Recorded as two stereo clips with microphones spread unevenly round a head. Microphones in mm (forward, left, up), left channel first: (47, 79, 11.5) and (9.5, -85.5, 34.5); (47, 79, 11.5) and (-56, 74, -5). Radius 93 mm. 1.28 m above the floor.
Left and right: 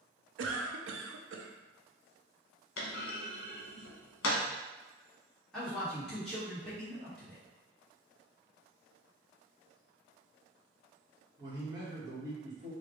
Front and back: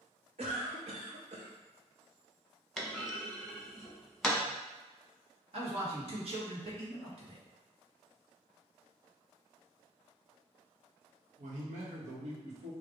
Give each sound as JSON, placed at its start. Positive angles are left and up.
{"t": 0.4, "sound": "a cough", "azimuth_deg": -125, "distance_m": 0.7}
{"t": 2.8, "sound": "a clunk", "azimuth_deg": 90, "distance_m": 1.1}
{"t": 5.5, "sound": "a man speaking", "azimuth_deg": 165, "distance_m": 1.7}
{"t": 11.4, "sound": "a man speaking", "azimuth_deg": -175, "distance_m": 1.3}